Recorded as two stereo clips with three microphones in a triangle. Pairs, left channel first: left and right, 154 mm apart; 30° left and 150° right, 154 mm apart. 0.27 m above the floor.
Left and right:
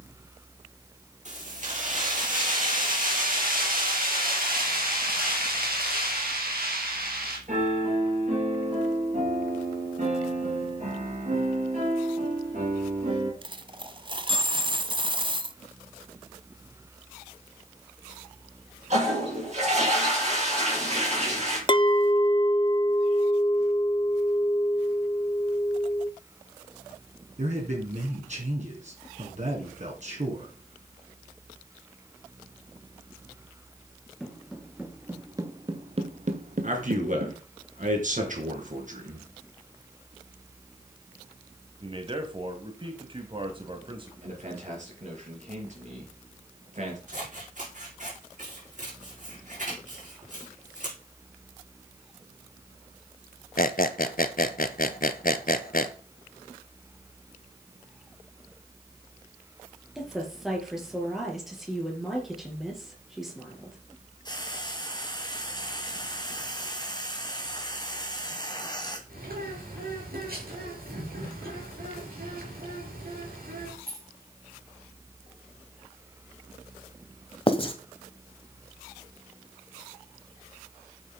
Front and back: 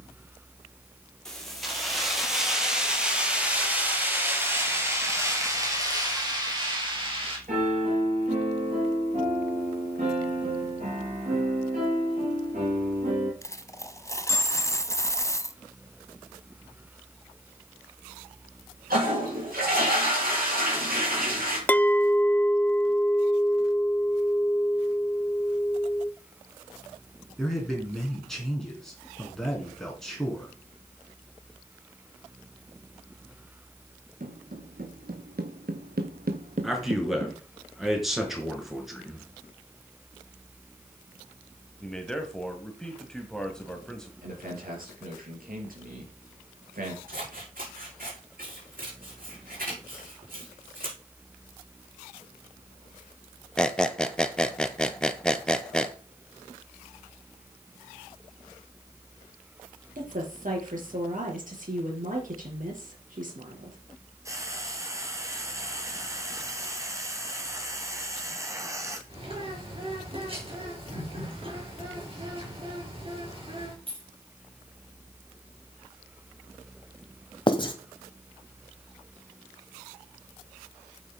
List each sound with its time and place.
1.2 s keys jangling: 55° right, 5.5 m; by 7.4 s 95° right, 4.5 m
7.5 s a piano: 120° right, 6.5 m
13.4 s a dropped coin: 40° right, 0.8 m
18.9 s a toilet flushing: 130° right, 6 m
21.7 s a clink: 95° left, 0.5 m
27.4 s a man speaking: 60° right, 3 m
34.2 s footsteps: 175° left, 2.5 m; by 37.3 s 100° right, 2 m
36.6 s a man speaking: 60° right, 4 m
41.8 s a man speaking: 55° right, 1.6 m
44.2 s a man speaking: 130° right, 6 m
47.1 s scissors: 125° right, 6.5 m
53.6 s a squeak: 115° left, 0.9 m
60.0 s a woman speaking: straight behind, 5 m
64.2 s frying: 145° left, 2.5 m
69.1 s a bird: 100° right, 5.5 m
73.9 s keys jangling: 95° right, 4 m
77.5 s writing: 65° left, 1.5 m